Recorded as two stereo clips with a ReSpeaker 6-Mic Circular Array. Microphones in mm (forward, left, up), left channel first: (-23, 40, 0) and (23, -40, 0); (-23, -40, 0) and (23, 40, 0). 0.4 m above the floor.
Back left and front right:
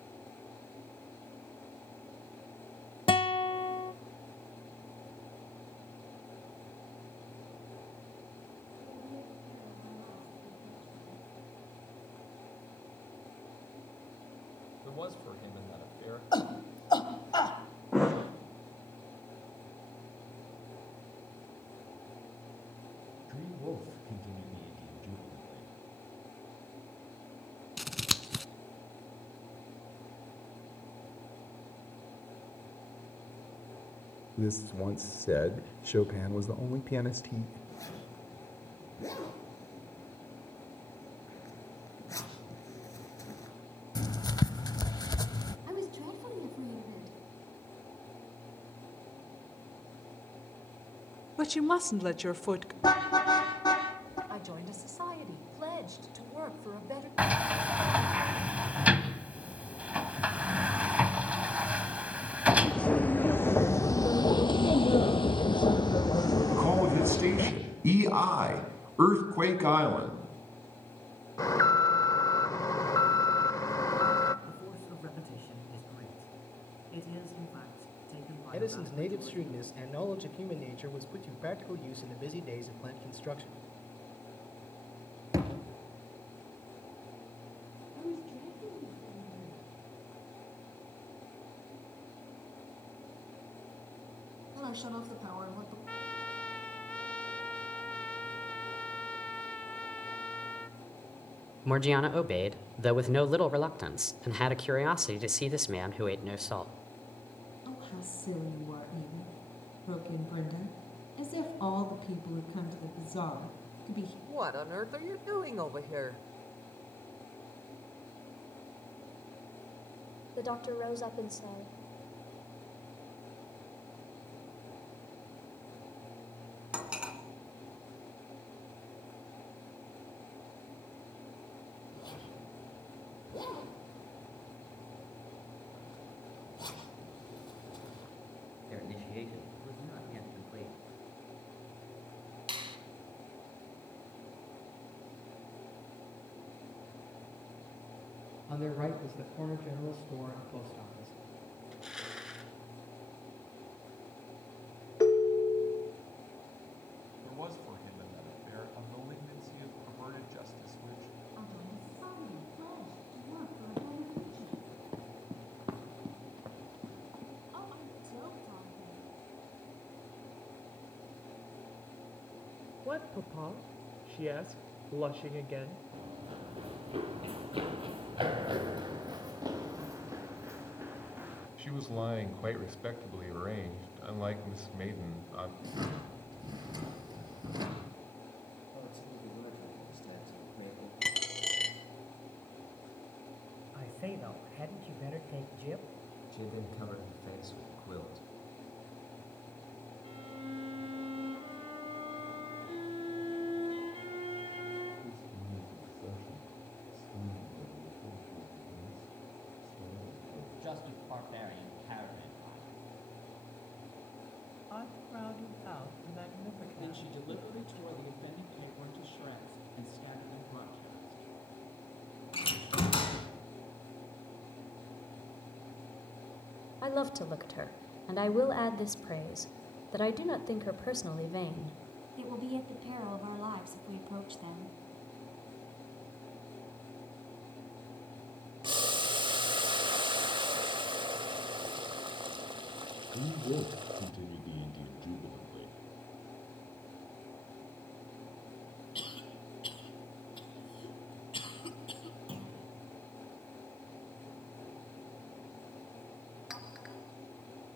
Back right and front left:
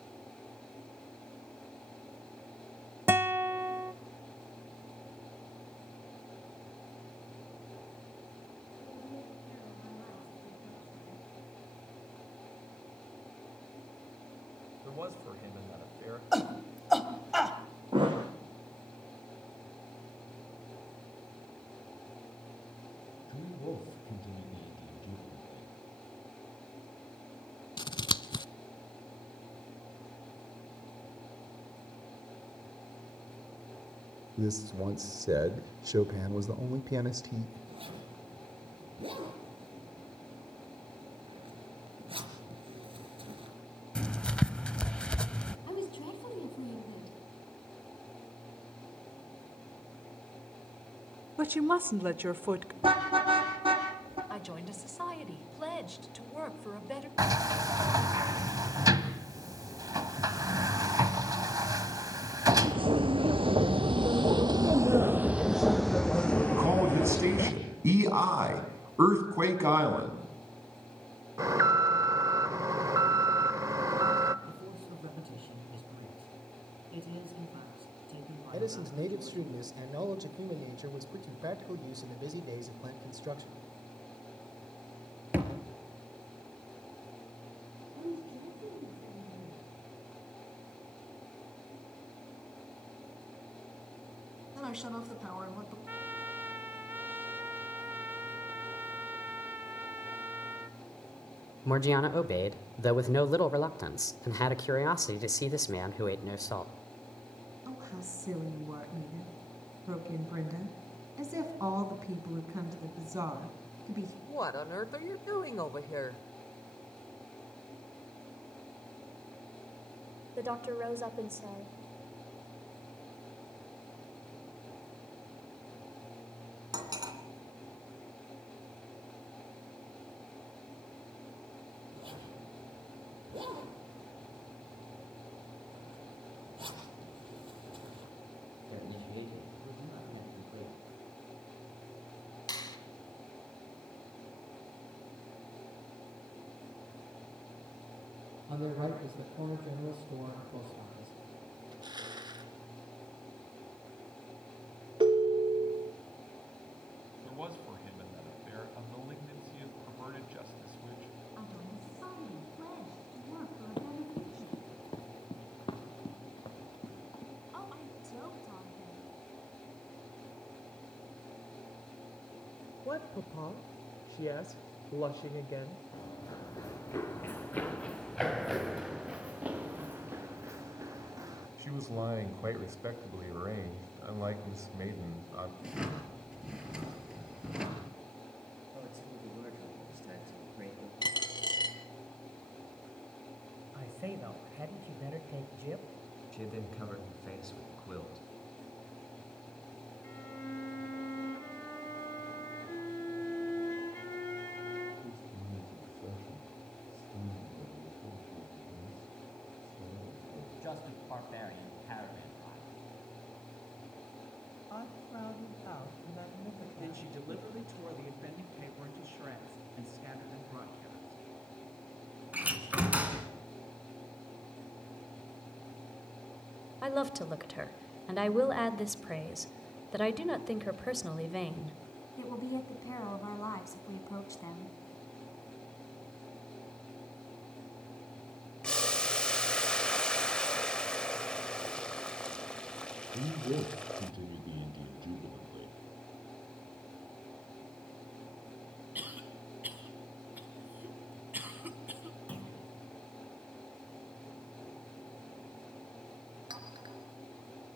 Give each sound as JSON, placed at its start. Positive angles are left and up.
{"t": 3.1, "sound": "a guitar", "azimuth_deg": 120, "distance_m": 0.6}
{"t": 8.8, "sound": "a woman speaking", "azimuth_deg": -50, "distance_m": 6.0}
{"t": 14.8, "sound": "a man speaking", "azimuth_deg": 110, "distance_m": 2.0}
{"t": 16.3, "sound": "a shout", "azimuth_deg": 145, "distance_m": 2.5}
{"t": 17.9, "sound": "a thud", "azimuth_deg": 30, "distance_m": 8.0}
{"t": 23.3, "sound": "a man speaking", "azimuth_deg": -115, "distance_m": 3.0}
{"t": 27.8, "sound": "scissors", "azimuth_deg": -150, "distance_m": 0.6}
{"t": 34.4, "sound": "a man speaking", "azimuth_deg": 65, "distance_m": 1.3}
{"t": 37.7, "sound": "a zipper", "azimuth_deg": 65, "distance_m": 3.5}
{"t": 44.0, "sound": "writing", "azimuth_deg": 160, "distance_m": 0.9}
{"t": 45.7, "sound": "a woman speaking", "azimuth_deg": -100, "distance_m": 3.5}
{"t": 51.4, "sound": "a woman speaking", "azimuth_deg": 30, "distance_m": 0.8}
{"t": 52.8, "sound": "a car horn", "azimuth_deg": 75, "distance_m": 7.5}
{"t": 54.3, "sound": "a woman speaking", "azimuth_deg": -30, "distance_m": 2.0}
{"t": 57.2, "sound": "a sliding door", "azimuth_deg": 15, "distance_m": 1.4}
{"t": 62.5, "sound": "footsteps", "azimuth_deg": 40, "distance_m": 1.7}
{"t": 66.5, "sound": "a man speaking", "azimuth_deg": 0, "distance_m": 4.0}
{"t": 71.4, "sound": "an alarm", "azimuth_deg": 90, "distance_m": 1.0}
{"t": 74.5, "sound": "a man speaking", "azimuth_deg": 55, "distance_m": 5.5}
{"t": 78.5, "sound": "a man speaking", "azimuth_deg": 50, "distance_m": 1.6}
{"t": 85.3, "sound": "a thud", "azimuth_deg": -10, "distance_m": 3.5}
{"t": 88.0, "sound": "a woman speaking", "azimuth_deg": 30, "distance_m": 8.5}
{"t": 94.5, "sound": "a woman speaking", "azimuth_deg": -25, "distance_m": 3.0}
{"t": 95.9, "sound": "a trumpet", "azimuth_deg": 65, "distance_m": 1.3}
{"t": 101.7, "sound": "a man speaking", "azimuth_deg": -140, "distance_m": 1.1}
{"t": 107.7, "sound": "a woman speaking", "azimuth_deg": 115, "distance_m": 4.0}
{"t": 114.3, "sound": "a woman speaking", "azimuth_deg": -90, "distance_m": 1.1}
{"t": 120.4, "sound": "a woman speaking", "azimuth_deg": 115, "distance_m": 1.9}
{"t": 126.7, "sound": "cutlery clinking", "azimuth_deg": 20, "distance_m": 3.0}
{"t": 131.9, "sound": "a zipper", "azimuth_deg": 80, "distance_m": 7.5}
{"t": 138.7, "sound": "a man speaking", "azimuth_deg": 35, "distance_m": 8.0}
{"t": 142.5, "sound": "a finger snap", "azimuth_deg": -80, "distance_m": 2.5}
{"t": 148.5, "sound": "a man speaking", "azimuth_deg": 40, "distance_m": 9.0}
{"t": 151.7, "sound": "crushing", "azimuth_deg": 20, "distance_m": 1.9}
{"t": 155.0, "sound": "a ringtone", "azimuth_deg": 70, "distance_m": 0.8}
{"t": 157.2, "sound": "a man speaking", "azimuth_deg": -15, "distance_m": 3.0}
{"t": 161.4, "sound": "a woman speaking", "azimuth_deg": -25, "distance_m": 4.0}
{"t": 163.8, "sound": "running footsteps", "azimuth_deg": -95, "distance_m": 2.5}
{"t": 167.5, "sound": "a woman speaking", "azimuth_deg": -35, "distance_m": 3.5}
{"t": 172.8, "sound": "a woman speaking", "azimuth_deg": -130, "distance_m": 1.2}
{"t": 175.9, "sound": "running footsteps", "azimuth_deg": -75, "distance_m": 2.5}
{"t": 181.6, "sound": "a man speaking", "azimuth_deg": 15, "distance_m": 2.5}
{"t": 185.6, "sound": "a drawer", "azimuth_deg": -20, "distance_m": 4.5}
{"t": 188.7, "sound": "a man speaking", "azimuth_deg": 125, "distance_m": 6.5}
{"t": 191.0, "sound": "a dropped coin", "azimuth_deg": -155, "distance_m": 1.8}
{"t": 193.7, "sound": "a man speaking", "azimuth_deg": 0, "distance_m": 1.9}
{"t": 196.3, "sound": "a man speaking", "azimuth_deg": 155, "distance_m": 4.0}
{"t": 200.0, "sound": "a violin", "azimuth_deg": -60, "distance_m": 4.5}
{"t": 205.0, "sound": "a man speaking", "azimuth_deg": 0, "distance_m": 9.0}
{"t": 210.6, "sound": "a man speaking", "azimuth_deg": -60, "distance_m": 3.5}
{"t": 214.7, "sound": "a woman speaking", "azimuth_deg": -165, "distance_m": 2.5}
{"t": 216.8, "sound": "a woman speaking", "azimuth_deg": 115, "distance_m": 4.5}
{"t": 222.3, "sound": "a door slam", "azimuth_deg": 135, "distance_m": 2.5}
{"t": 226.8, "sound": "a woman speaking", "azimuth_deg": 150, "distance_m": 1.7}
{"t": 232.2, "sound": "a woman speaking", "azimuth_deg": -70, "distance_m": 3.0}
{"t": 238.6, "sound": "boiling", "azimuth_deg": -40, "distance_m": 0.5}
{"t": 243.1, "sound": "a man speaking", "azimuth_deg": 90, "distance_m": 4.0}
{"t": 248.9, "sound": "a cough", "azimuth_deg": 130, "distance_m": 3.5}
{"t": 252.3, "sound": "a clunk", "azimuth_deg": -45, "distance_m": 5.5}
{"t": 256.5, "sound": "a clink", "azimuth_deg": 25, "distance_m": 3.0}